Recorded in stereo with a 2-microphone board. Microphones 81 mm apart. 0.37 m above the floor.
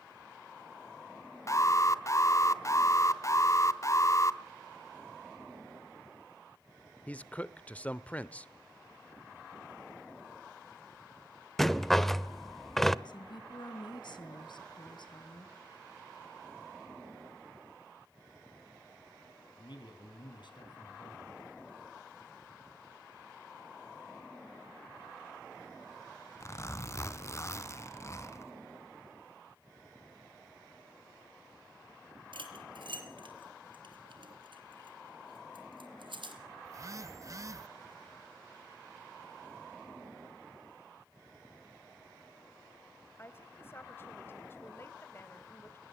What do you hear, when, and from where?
1.5 s an alarm: 40° left (ahead or behind), 1.2 m
7.1 s a man speaking: 20° left (ahead or behind), 0.9 m
11.6 s a rattle: 5° left (ahead or behind), 0.7 m
13.1 s a woman speaking: 65° left (ahead or behind), 4 m
19.6 s a man speaking: 70° left (ahead or behind), 4.5 m
26.4 s a zipper: 35° left (ahead or behind), 1.6 m
32.3 s cutlery clinking: 80° right, 4.5 m
36.6 s a phone buzzing: 40° right (ahead or behind), 0.7 m
43.2 s a woman speaking: 30° left (ahead or behind), 1.9 m